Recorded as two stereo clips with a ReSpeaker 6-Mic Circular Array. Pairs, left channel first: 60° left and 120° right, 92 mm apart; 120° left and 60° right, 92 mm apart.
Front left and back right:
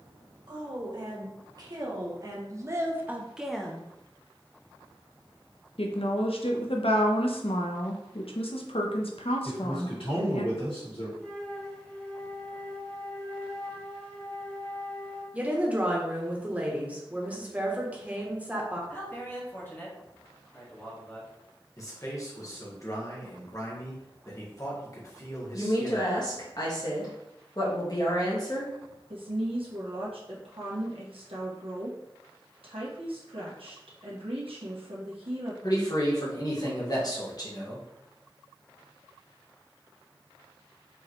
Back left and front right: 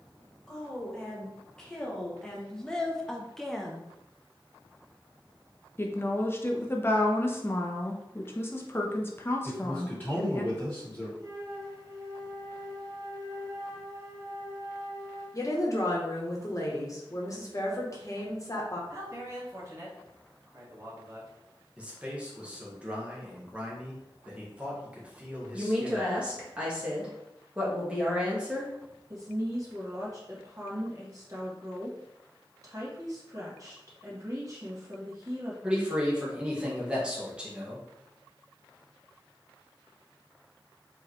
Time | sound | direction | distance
0.5 | a woman speaking | 160° right | 1.9 m
5.8 | a woman speaking | 55° left | 0.7 m
9.4 | a man speaking | 50° left | 2.5 m
11.2 | a flute | 15° right | 1.3 m
15.3 | a woman speaking | 165° left | 1.0 m
18.9 | a man speaking | 5° right | 1.5 m
21.8 | a man speaking | 15° left | 1.3 m
25.5 | a woman speaking | 15° left | 1.5 m
29.1 | a woman speaking | 110° right | 1.3 m
35.6 | a man speaking | 15° left | 1.4 m